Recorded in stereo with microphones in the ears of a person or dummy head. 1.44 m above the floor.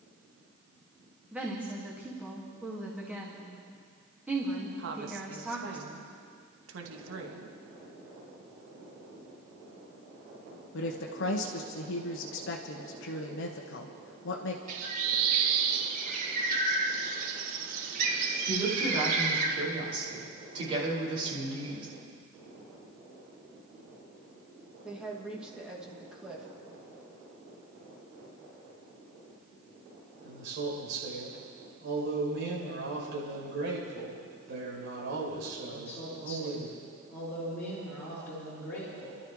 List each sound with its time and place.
1.3 s a woman speaking: 10° right (ahead or behind), 2 m
4.8 s a woman speaking: 85° right, 1.7 m
10.7 s a woman speaking: 70° left (ahead or behind), 1.1 m
14.7 s a bird: 45° right (ahead or behind), 2 m
18.5 s a woman speaking: 35° right (ahead or behind), 5.5 m
24.9 s a woman speaking: 5° right (ahead or behind), 2.5 m
30.2 s a man speaking: 65° right (ahead or behind), 7.5 m
35.7 s a man speaking: 15° left (ahead or behind), 4.5 m